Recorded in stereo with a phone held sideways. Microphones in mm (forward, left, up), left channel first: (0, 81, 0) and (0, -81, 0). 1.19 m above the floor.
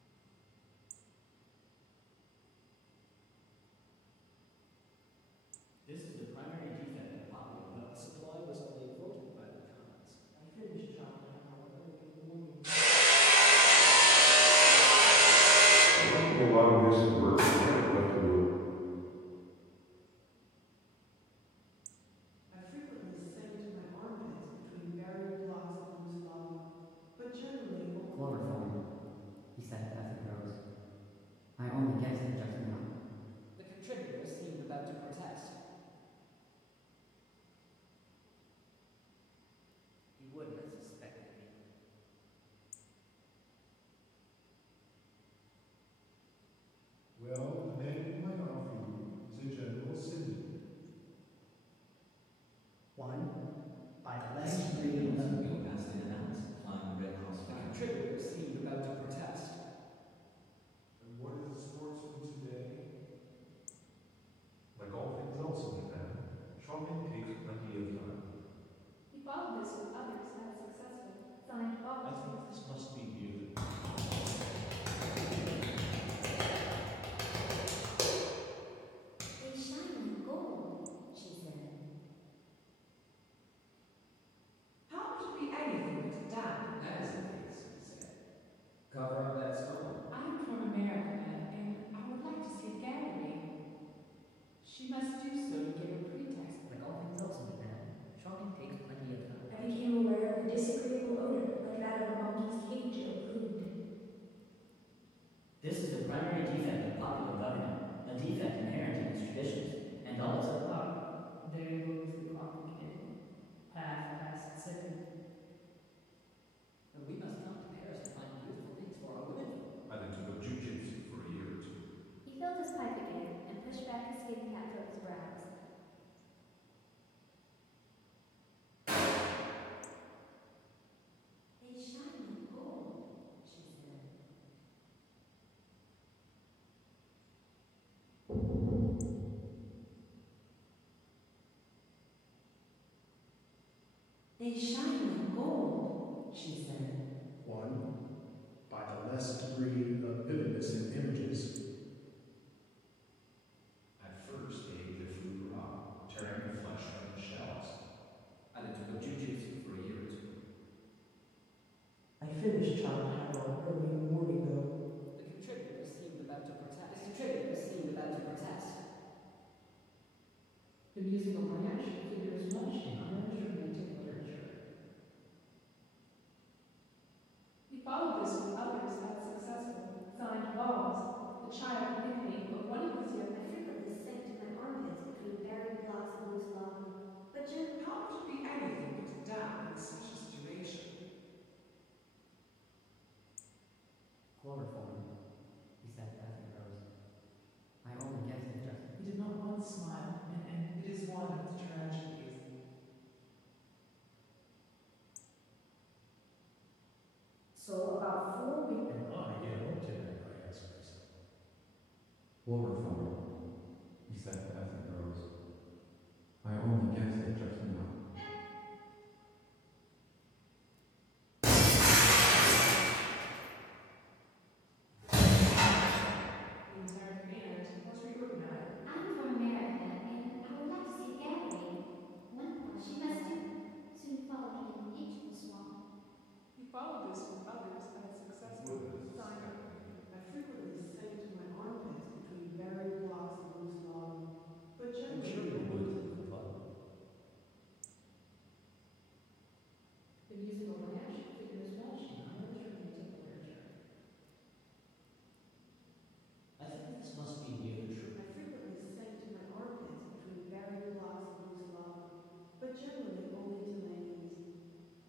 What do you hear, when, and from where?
5.9 s a man speaking: 55° left (ahead or behind), 0.8 m; by 7.8 s 25° right (ahead or behind), 1.3 m
7.9 s a man speaking: centre (ahead or behind), 0.7 m
10.3 s a woman speaking: 70° left (ahead or behind), 1.9 m
12.6 s hammering: 30° right (ahead or behind), 1.9 m
15.9 s a man speaking: 85° left, 1.3 m
17.4 s a drawer: 20° left (ahead or behind), 1.6 m
22.5 s a woman speaking: 65° right (ahead or behind), 1.2 m
28.1 s a man speaking: 20° right (ahead or behind), 0.5 m
33.6 s a man speaking: 25° right (ahead or behind), 0.6 m
40.2 s a man speaking: centre (ahead or behind), 0.6 m
47.2 s a man speaking: 5° left (ahead or behind), 1.6 m
53.0 s a man speaking: 20° right (ahead or behind), 0.8 m
54.3 s a man speaking: 75° left (ahead or behind), 1.2 m
57.5 s a man speaking: 60° right (ahead or behind), 0.6 m
61.0 s a man speaking: 30° right (ahead or behind), 1.8 m
64.7 s a man speaking: 15° right (ahead or behind), 1.6 m
69.1 s a woman speaking: 40° left (ahead or behind), 1.2 m
72.0 s a man speaking: 5° right (ahead or behind), 0.8 m
73.6 s a clap: 15° right (ahead or behind), 0.6 m
79.4 s a woman speaking: 25° left (ahead or behind), 0.7 m
84.9 s a woman speaking: 10° right (ahead or behind), 1.4 m
86.8 s a man speaking: 70° left (ahead or behind), 0.8 m
90.1 s a woman speaking: 25° left (ahead or behind), 0.8 m
96.7 s a man speaking: 85° right, 0.7 m
99.5 s a woman speaking: 75° left (ahead or behind), 1.6 m
105.6 s a man speaking: 65° left (ahead or behind), 1.2 m
110.6 s a woman speaking: 40° left (ahead or behind), 1.0 m
116.9 s a man speaking: 85° left, 0.9 m
119.9 s a man speaking: 20° right (ahead or behind), 0.7 m
122.3 s a woman speaking: 25° left (ahead or behind), 0.6 m
128.9 s a gunshot: 60° right (ahead or behind), 0.9 m
131.6 s a woman speaking: 65° left (ahead or behind), 1.6 m
138.3 s knocking: 35° right (ahead or behind), 1.7 m
144.4 s a woman speaking: 25° left (ahead or behind), 0.7 m
147.4 s a man speaking: 85° left, 0.7 m
154.0 s a man speaking: 30° left (ahead or behind), 1.8 m
158.5 s a man speaking: 85° left, 1.0 m
162.2 s a woman speaking: 20° right (ahead or behind), 0.8 m
165.2 s a man speaking: 25° left (ahead or behind), 0.5 m
166.9 s a man speaking: 25° right (ahead or behind), 0.5 m
170.9 s a woman speaking: 45° right (ahead or behind), 1.4 m
177.7 s a woman speaking: 35° left (ahead or behind), 1.0 m
183.3 s a woman speaking: 60° left (ahead or behind), 1.0 m
187.8 s a woman speaking: 65° left (ahead or behind), 1.0 m
194.4 s a man speaking: centre (ahead or behind), 0.6 m
199.0 s a woman speaking: 5° left (ahead or behind), 0.8 m
200.7 s a woman speaking: 25° left (ahead or behind), 1.4 m
207.6 s a woman speaking: 25° right (ahead or behind), 1.1 m
208.9 s a man speaking: centre (ahead or behind), 1.4 m
212.5 s a man speaking: 15° right (ahead or behind), 0.6 m
218.1 s a violin: 75° left (ahead or behind), 1.3 m
221.4 s breaking glass: 20° right (ahead or behind), 0.9 m
226.7 s a woman speaking: 85° left, 1.5 m
228.8 s a woman speaking: 55° left (ahead or behind), 1.8 m
232.3 s a woman speaking: 55° left (ahead or behind), 0.7 m
236.6 s a woman speaking: 20° right (ahead or behind), 0.5 m
238.4 s a man speaking: 30° right (ahead or behind), 1.5 m
240.1 s a woman speaking: 35° right (ahead or behind), 1.6 m
245.1 s a man speaking: 30° left (ahead or behind), 0.5 m
250.3 s a woman speaking: 75° left (ahead or behind), 2.0 m
256.6 s a man speaking: 25° left (ahead or behind), 1.0 m
258.2 s a woman speaking: 60° right (ahead or behind), 1.2 m